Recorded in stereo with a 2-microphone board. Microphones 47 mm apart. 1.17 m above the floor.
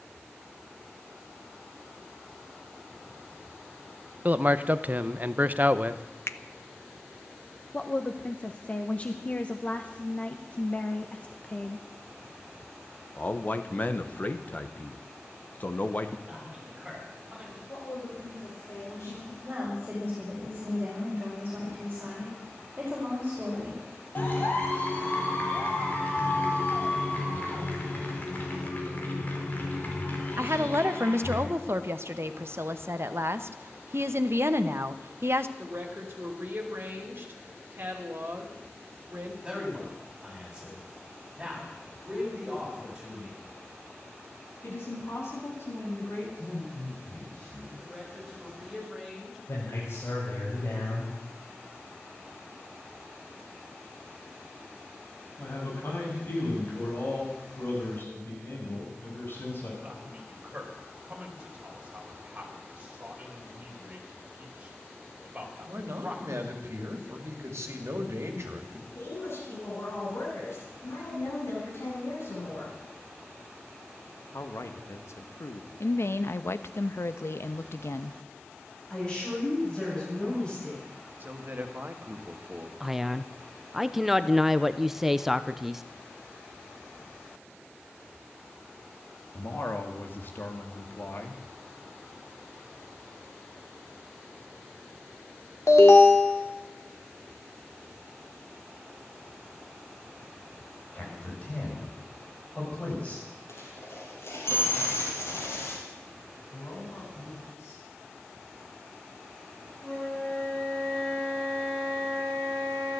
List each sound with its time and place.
4.2 s a man speaking: 40° right (ahead or behind), 0.8 m
6.3 s a finger snap: 70° left (ahead or behind), 0.7 m
7.7 s a woman speaking: 30° left (ahead or behind), 0.9 m
13.2 s a man speaking: 40° left (ahead or behind), 1.1 m
16.3 s a man speaking: 20° right (ahead or behind), 7 m
17.7 s a woman speaking: 75° left (ahead or behind), 5 m
19.4 s a woman speaking: 25° right (ahead or behind), 5 m
24.1 s a clap: 40° left (ahead or behind), 4 m
30.4 s a woman speaking: 65° right (ahead or behind), 0.9 m
35.6 s a woman speaking: 45° right (ahead or behind), 3 m
39.4 s a man speaking: 15° right (ahead or behind), 8 m
44.6 s a woman speaking: 60° left (ahead or behind), 9 m
46.4 s a man speaking: 40° left (ahead or behind), 6.5 m
47.8 s a woman speaking: 5° left (ahead or behind), 5.5 m
49.5 s a man speaking: 75° left (ahead or behind), 5.5 m
55.4 s a man speaking: 55° left (ahead or behind), 7 m
59.8 s a man speaking: 30° right (ahead or behind), 4 m
65.7 s a man speaking: 75° right (ahead or behind), 2.5 m
68.9 s a woman speaking: 65° left (ahead or behind), 8.5 m
74.3 s a man speaking: 75° left (ahead or behind), 1.3 m
75.8 s a woman speaking: 65° left (ahead or behind), 0.8 m
78.9 s a woman speaking: 20° left (ahead or behind), 8.5 m
81.2 s a man speaking: 45° right (ahead or behind), 1.7 m
82.8 s a man speaking: 5° right (ahead or behind), 0.7 m
89.3 s a man speaking: 50° left (ahead or behind), 2 m
95.7 s an alarm: 85° left, 2.5 m
100.9 s a man speaking: 30° left (ahead or behind), 8 m
103.5 s a dropped coin: 70° left (ahead or behind), 4 m
106.5 s a man speaking: 90° left, 8.5 m
109.8 s a flute: 20° left (ahead or behind), 7 m